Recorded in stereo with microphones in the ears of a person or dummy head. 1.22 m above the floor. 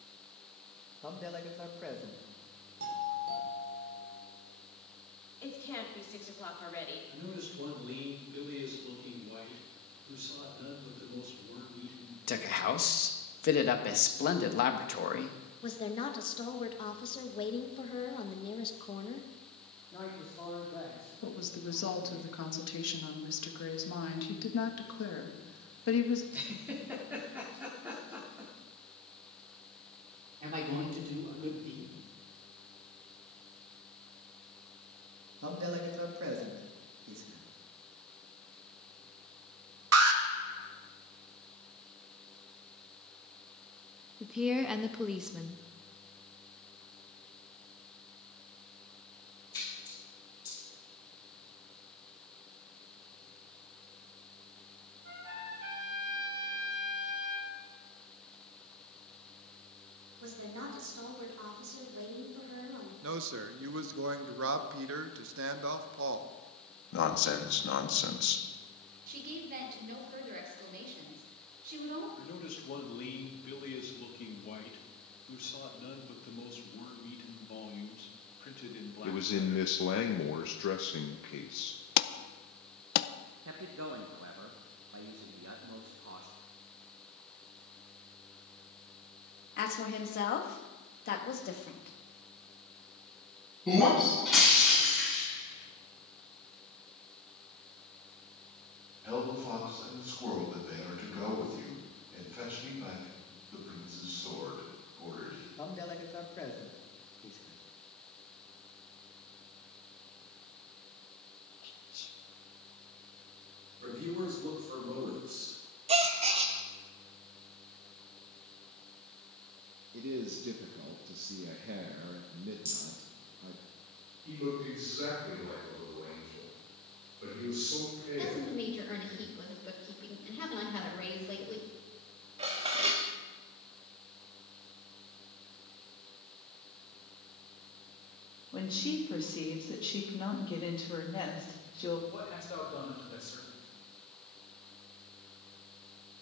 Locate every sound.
1.0 s a man speaking: 5° left (ahead or behind), 1.6 m
2.8 s a doorbell: 80° right, 4 m
5.4 s a woman speaking: 15° left (ahead or behind), 2.5 m
7.1 s a man speaking: 60° right (ahead or behind), 4.5 m
12.3 s a man speaking: 45° left (ahead or behind), 1.2 m
15.6 s a woman speaking: 30° left (ahead or behind), 1.5 m
19.9 s a man speaking: 20° left (ahead or behind), 2.5 m
21.2 s a woman speaking: 75° left (ahead or behind), 2 m
26.3 s a giggle: 10° right (ahead or behind), 2.5 m
30.4 s a man speaking: 40° right (ahead or behind), 2.5 m
35.4 s a man speaking: 75° right (ahead or behind), 2.5 m
39.9 s an alarm: 75° right (ahead or behind), 1.5 m
44.2 s a woman speaking: 5° right (ahead or behind), 0.5 m
49.5 s a splash: 25° left (ahead or behind), 7 m
55.0 s a trumpet: 75° right (ahead or behind), 6 m
60.2 s a woman speaking: 85° right, 2.5 m
63.0 s a man speaking: 70° right (ahead or behind), 0.9 m
66.9 s a man speaking: 65° left (ahead or behind), 1.4 m
69.1 s a woman speaking: 50° right (ahead or behind), 3 m
72.2 s a man speaking: 45° left (ahead or behind), 2 m
79.0 s a man speaking: 70° left (ahead or behind), 0.9 m
82.0 s an alarm: 55° left (ahead or behind), 0.7 m
83.5 s a man speaking: 70° right (ahead or behind), 1.1 m
89.6 s a woman speaking: 45° left (ahead or behind), 1.7 m
93.7 s breaking glass: centre (ahead or behind), 6 m
99.0 s a man speaking: 5° right (ahead or behind), 8 m
105.6 s a man speaking: 15° left (ahead or behind), 2 m
111.6 s whispering: 85° left, 1.9 m
113.8 s a man speaking: 40° right (ahead or behind), 5 m
115.9 s a gasp: 25° right (ahead or behind), 0.8 m
119.9 s a man speaking: 55° right (ahead or behind), 1.1 m
122.7 s a rattle: 15° right (ahead or behind), 3.5 m
124.2 s a man speaking: 55° right (ahead or behind), 5 m
128.2 s a woman speaking: 15° left (ahead or behind), 4 m
132.4 s dishes clattering: 30° right (ahead or behind), 1.2 m
138.5 s a woman speaking: 25° left (ahead or behind), 2.5 m
142.1 s a man speaking: 35° left (ahead or behind), 6 m